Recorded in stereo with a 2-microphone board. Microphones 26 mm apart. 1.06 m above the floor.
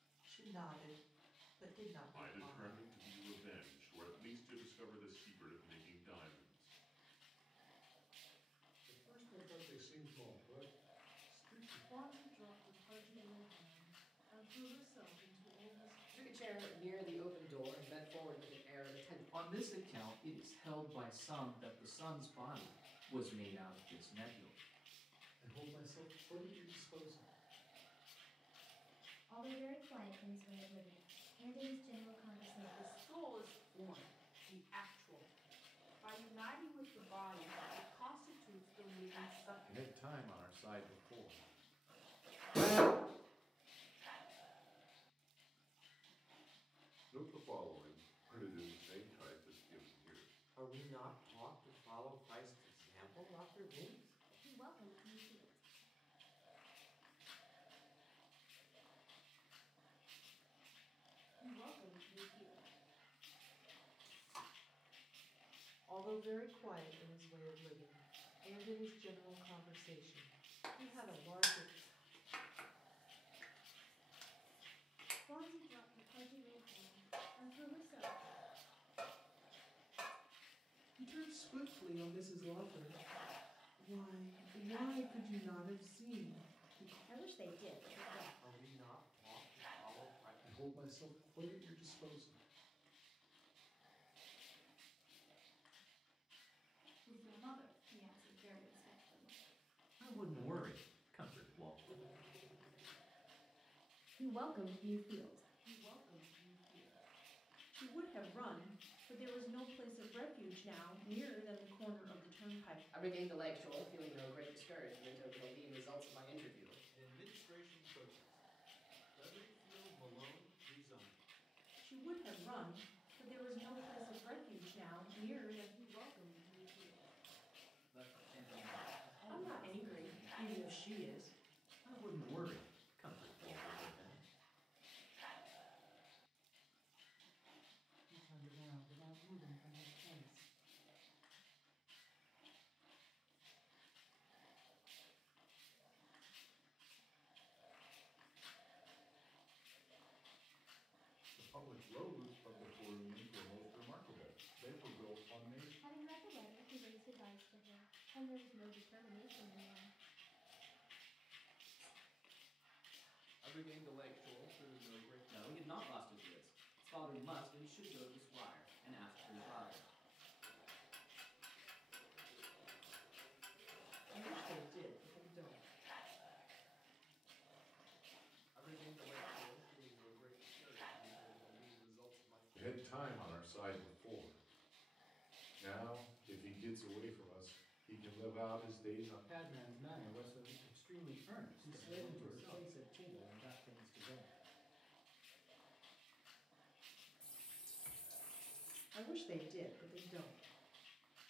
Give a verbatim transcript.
She nodded, but did not reply. I determined to be revenged, or at least to discover the secret of making diamonds. At first I thought they seemed small, but sticky. Wanda dropped the pudgy in her hand and threw herself into almost... Took a chair near the open door and bent forward with an air of intent. On this account, it is held by some that the sun's body was made out of this nebula. I hold myself fully at your disposal. All were very quiet when these were admitted, and in this general conversation. The soul is formed, the actual. By uniting with the body, it constitutes the living subject. We had time on our side before. Note the following, printed in the same type as given here. Are we not taught to follow Christ's example, Doctor Vince? You're welcome to come see it. You're welcome to be here. Although very quiet in his way of living and in his general conversation, he had a larger... Fonzie dropped the pudgy little hand and threw herself. He turned swiftly on Missus Loveland. Why, why could you not have seen? I wish they did. Are we not taught to follow? I hold myself quite at your disposal. With your mother, he answered very respectfully. I wouldn't worry, comforted Walter. You welcomed Newfield. You welcomed Newfield. He would have run, but there was no place of refuge now nearer than the corner of the turnpike. I regained the leg shore, feeling no great discouragement over the leading results of my interview. Administration protest. Beverlyfield Malone resigned. She would have run, but there was no place of refuge now nearer than he welcomed Newfield. I'm not angry, even if she is. I wouldn't worry. Comfort Walter. He turned around without moving from his place. The public roads of the Four Unions were most remarkable. They were built on nature. Having read the letter, he raised his eyes to her, and there was no determination in them. I regained the leg shore through no great... No, he had not lost his wits. His father must and should go to the squire and ask for his father. I wish they did, but they don't. I regained the leg shore through no great discouragement and the results of my... We had time on our side before. Now, if he gets away from us, he can live out his days on... Padman's manner was extremely earnest. He slid into his place at table and got things together. I wish they did, but they don't.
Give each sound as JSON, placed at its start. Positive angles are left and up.
{"t": 0.3, "sound": "a woman speaking", "side_deg": -35, "distance_m": 1.1}
{"t": 2.1, "sound": "a man speaking", "side_deg": 10, "distance_m": 1.1}
{"t": 8.9, "sound": "a man speaking", "side_deg": -55, "distance_m": 1.3}
{"t": 11.9, "sound": "a woman speaking", "side_deg": -40, "distance_m": 0.9}
{"t": 16.1, "sound": "a man speaking", "side_deg": 5, "distance_m": 0.8}
{"t": 19.3, "sound": "a man speaking", "side_deg": -80, "distance_m": 1.4}
{"t": 25.4, "sound": "a man speaking", "side_deg": -60, "distance_m": 1.3}
{"t": 29.3, "sound": "a woman speaking", "side_deg": -85, "distance_m": 1.4}
{"t": 32.8, "sound": "a woman speaking", "side_deg": 40, "distance_m": 0.8}
{"t": 39.7, "sound": "a man speaking", "side_deg": -75, "distance_m": 0.6}
{"t": 42.5, "sound": "a drill", "side_deg": 20, "distance_m": 0.7}
{"t": 47.1, "sound": "a man speaking", "side_deg": -40, "distance_m": 1.1}
{"t": 50.6, "sound": "a man speaking", "side_deg": 30, "distance_m": 0.7}
{"t": 54.4, "sound": "a woman speaking", "side_deg": -5, "distance_m": 0.6}
{"t": 61.4, "sound": "a woman speaking", "side_deg": -35, "distance_m": 1.4}
{"t": 64.0, "sound": "chewing", "side_deg": -5, "distance_m": 0.6}
{"t": 65.9, "sound": "a woman speaking", "side_deg": -50, "distance_m": 0.9}
{"t": 70.6, "sound": "a crack", "side_deg": 30, "distance_m": 0.6}
{"t": 75.3, "sound": "a woman speaking", "side_deg": 45, "distance_m": 0.6}
{"t": 77.1, "sound": "tapping", "side_deg": -40, "distance_m": 1.3}
{"t": 81.0, "sound": "a woman speaking", "side_deg": -10, "distance_m": 0.8}
{"t": 87.1, "sound": "a woman speaking", "side_deg": 75, "distance_m": 0.5}
{"t": 88.4, "sound": "a man speaking", "side_deg": -50, "distance_m": 0.9}
{"t": 90.4, "sound": "a man speaking", "side_deg": -15, "distance_m": 1.1}
{"t": 97.1, "sound": "a woman speaking", "side_deg": -55, "distance_m": 1.3}
{"t": 100.0, "sound": "a man speaking", "side_deg": 25, "distance_m": 0.5}
{"t": 101.8, "sound": "cutlery clinking", "side_deg": -20, "distance_m": 0.6}
{"t": 104.2, "sound": "a woman speaking", "side_deg": -30, "distance_m": 0.5}
{"t": 105.7, "sound": "a woman speaking", "side_deg": 10, "distance_m": 0.7}
{"t": 107.7, "sound": "a woman speaking", "side_deg": 60, "distance_m": 0.6}
{"t": 112.9, "sound": "a man speaking", "side_deg": 15, "distance_m": 0.9}
{"t": 116.9, "sound": "a man speaking", "side_deg": 5, "distance_m": 0.8}
{"t": 121.8, "sound": "a woman speaking", "side_deg": -5, "distance_m": 0.7}
{"t": 125.8, "sound": "a woman speaking", "side_deg": 70, "distance_m": 0.7}
{"t": 127.9, "sound": "a man speaking", "side_deg": 0, "distance_m": 1.1}
{"t": 129.3, "sound": "a woman speaking", "side_deg": -5, "distance_m": 1.3}
{"t": 131.8, "sound": "a man speaking", "side_deg": 40, "distance_m": 0.7}
{"t": 138.1, "sound": "a woman speaking", "side_deg": 0, "distance_m": 0.6}
{"t": 151.4, "sound": "a man speaking", "side_deg": 30, "distance_m": 1.1}
{"t": 155.8, "sound": "a woman speaking", "side_deg": -75, "distance_m": 1.4}
{"t": 161.8, "sound": "tearing paper", "side_deg": -40, "distance_m": 1.4}
{"t": 163.4, "sound": "a man speaking", "side_deg": 30, "distance_m": 0.6}
{"t": 165.3, "sound": "a man speaking", "side_deg": 5, "distance_m": 1.1}
{"t": 170.4, "sound": "ticking", "side_deg": 5, "distance_m": 1.2}
{"t": 174.1, "sound": "a woman speaking", "side_deg": -80, "distance_m": 1.4}
{"t": 178.6, "sound": "a man speaking", "side_deg": 10, "distance_m": 0.8}
{"t": 182.6, "sound": "a man speaking", "side_deg": 75, "distance_m": 0.7}
{"t": 189.3, "sound": "a man speaking", "side_deg": -65, "distance_m": 0.9}
{"t": 191.6, "sound": "a man speaking", "side_deg": -25, "distance_m": 0.6}
{"t": 197.2, "sound": "a running tap", "side_deg": 30, "distance_m": 0.6}
{"t": 198.9, "sound": "a woman speaking", "side_deg": 30, "distance_m": 0.6}